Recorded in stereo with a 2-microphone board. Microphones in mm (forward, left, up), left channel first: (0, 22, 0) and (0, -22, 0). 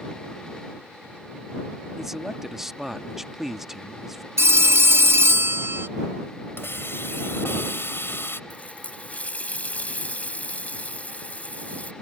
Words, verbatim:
He selected a spot which pleased him. His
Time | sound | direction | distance
2.0 | a man speaking | 5° right (ahead or behind) | ?
4.4 | a phone ringing | 70° right (ahead or behind) | ?
6.6 | a hiss | 70° left (ahead or behind) | ?
8.5 | a running tap | 35° left (ahead or behind) | ?